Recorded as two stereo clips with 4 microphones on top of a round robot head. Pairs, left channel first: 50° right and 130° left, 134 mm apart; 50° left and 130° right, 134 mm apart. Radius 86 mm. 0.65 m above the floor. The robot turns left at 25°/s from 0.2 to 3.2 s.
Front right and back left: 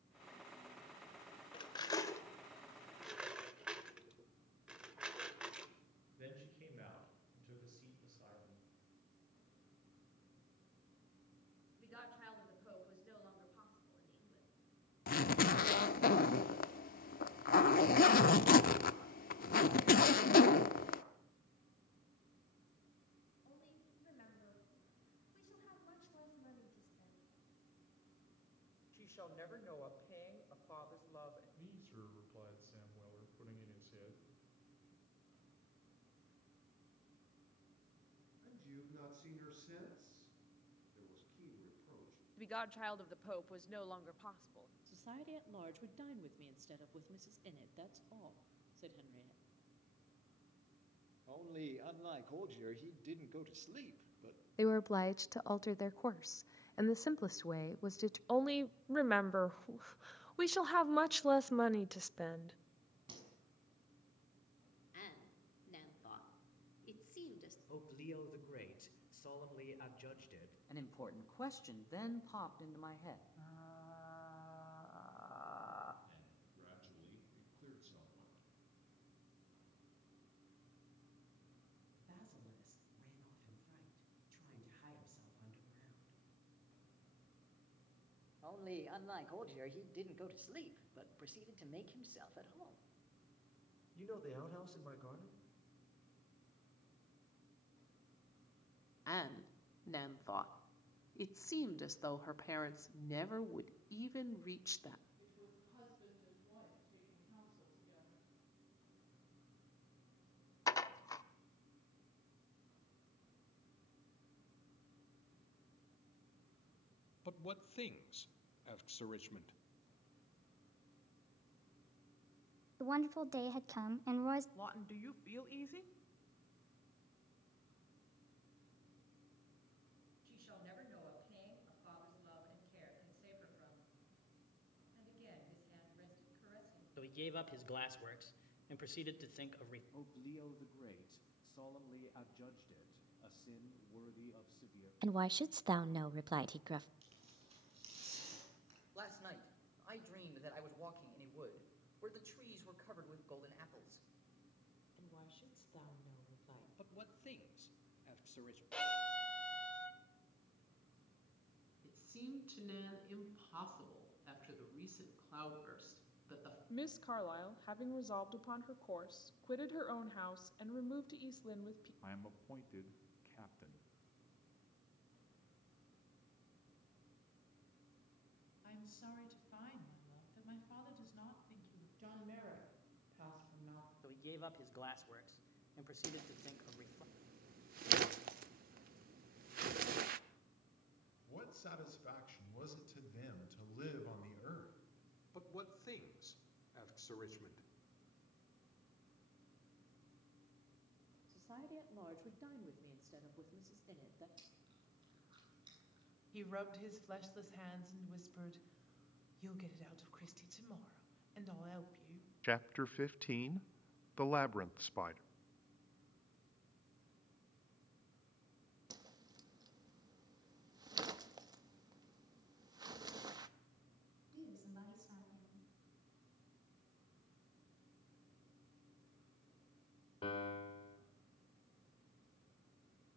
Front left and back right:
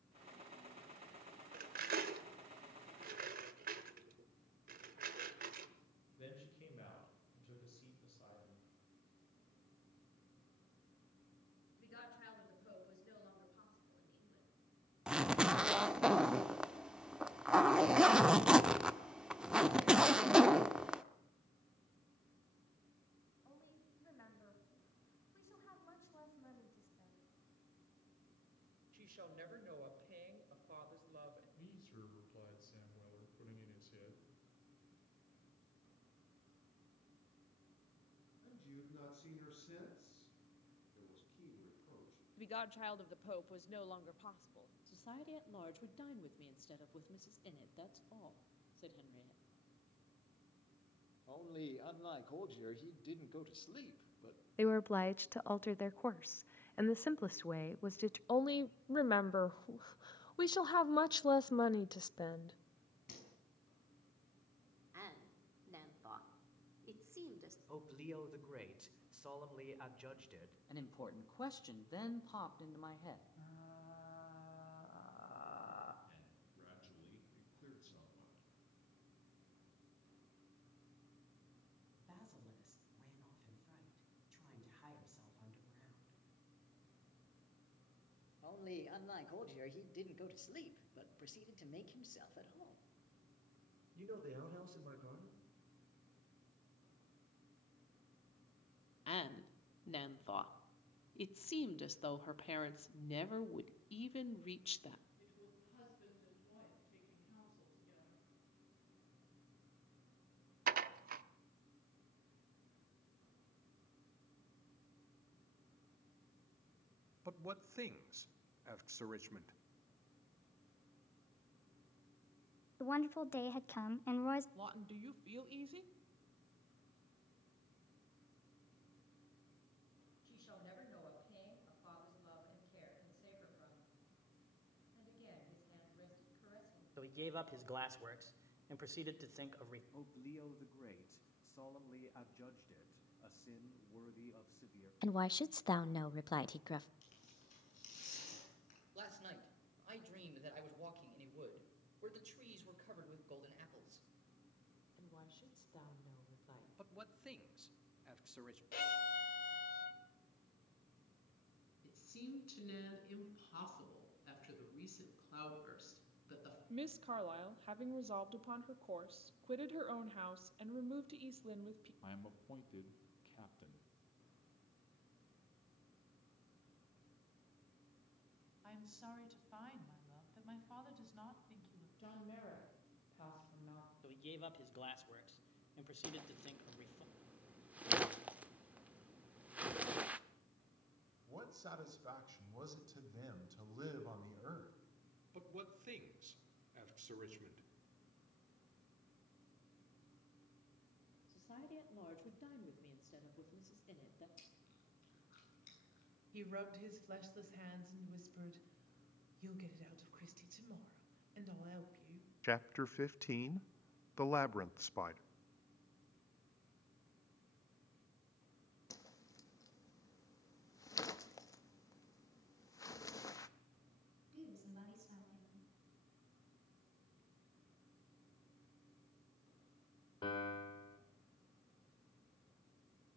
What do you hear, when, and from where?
1.5 s cutlery clinking: 105° right, 1.3 m; by 5.7 s 150° right, 1.3 m
6.2 s a man speaking: 100° left, 10 m
11.8 s a woman speaking: 45° left, 8 m
15.1 s a zipper: 45° right, 0.8 m
23.4 s a woman speaking: 20° right, 4 m
28.9 s a woman speaking: 125° right, 3.5 m
31.6 s a man speaking: 55° left, 3 m
38.4 s a man speaking: 100° left, 8.5 m
42.4 s a woman speaking: 30° left, 0.7 m
44.9 s a woman speaking: 95° left, 1.1 m
51.3 s a man speaking: 100° left, 1.5 m
54.6 s a woman speaking: 10° right, 0.6 m
58.3 s a woman speaking: 35° left, 0.5 m
63.1 s a whoosh: 75° left, 5.5 m
64.9 s a woman speaking: 60° right, 2 m
67.7 s a man speaking: 45° right, 3 m
70.7 s a man speaking: 5° left, 1.3 m
73.4 s frying: 20° left, 2.0 m
76.0 s a man speaking: 85° left, 7.5 m
82.0 s a woman speaking: 145° left, 6 m
88.4 s a man speaking: 50° left, 2 m
94.0 s a man speaking: 140° right, 4 m
99.1 s a woman speaking: 15° left, 1.2 m
105.2 s a woman speaking: 70° left, 9 m
110.7 s dishes clattering: 115° right, 0.8 m
117.2 s a man speaking: 65° right, 0.9 m
122.8 s a woman speaking: 100° left, 0.7 m
124.5 s a woman speaking: 120° right, 1.4 m
130.2 s a woman speaking: 115° left, 7.5 m
137.0 s a man speaking: 60° right, 1.9 m
139.9 s a man speaking: 10° right, 1.6 m
145.0 s a woman speaking: 90° left, 0.6 m
147.0 s tearing paper: 85° left, 8.5 m
148.9 s a man speaking: 160° right, 3 m
155.0 s a woman speaking: 5° right, 2.5 m
156.8 s a man speaking: 45° right, 1.5 m
158.7 s a violin: 30° left, 1.7 m
161.8 s a woman speaking: 50° left, 6 m
166.7 s a woman speaking: 100° right, 1.5 m
172.0 s a man speaking: 15° left, 1.5 m
178.6 s a woman speaking: 40° right, 5 m
182.0 s a woman speaking: 100° left, 4 m
184.0 s a man speaking: 15° left, 1.7 m
186.0 s a whoosh: 150° left, 0.6 m
191.3 s a man speaking: 65° right, 3.5 m
195.3 s a man speaking: 115° right, 2.5 m
201.3 s a woman speaking: 65° left, 2 m
204.4 s chewing: 70° left, 8 m
206.3 s a woman speaking: 145° right, 3 m
212.4 s a man speaking: 10° left, 0.5 m
218.9 s a whoosh: 95° left, 1.1 m
224.3 s a woman speaking: 175° right, 8.5 m
230.2 s a piano: straight ahead, 2 m